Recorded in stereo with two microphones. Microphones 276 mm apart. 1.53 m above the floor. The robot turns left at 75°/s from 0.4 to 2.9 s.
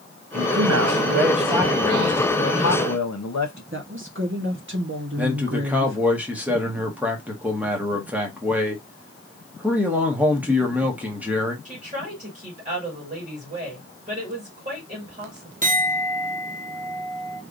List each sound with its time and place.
0.3 s a man speaking: 80° right, 0.9 m; by 3.6 s 95° left, 0.9 m
3.7 s a woman speaking: 45° right (ahead or behind), 1.2 m
5.2 s a man speaking: 5° right (ahead or behind), 1.4 m
11.7 s a woman speaking: 30° right (ahead or behind), 2.5 m
15.6 s a clink: 30° right (ahead or behind), 0.9 m